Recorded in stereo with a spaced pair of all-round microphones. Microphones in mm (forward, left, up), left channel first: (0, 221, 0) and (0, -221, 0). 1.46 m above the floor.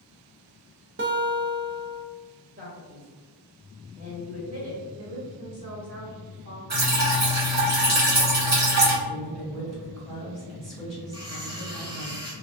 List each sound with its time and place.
1.0 s a guitar: 30° right (ahead or behind), 0.6 m
2.6 s a man speaking: 35° right (ahead or behind), 1.3 m
5.0 s a woman speaking: 50° right (ahead or behind), 1.7 m
6.7 s dripping: 35° right (ahead or behind), 1.3 m
9.1 s a woman speaking: 80° right, 1.8 m
11.1 s cutlery clinking: 10° right (ahead or behind), 0.9 m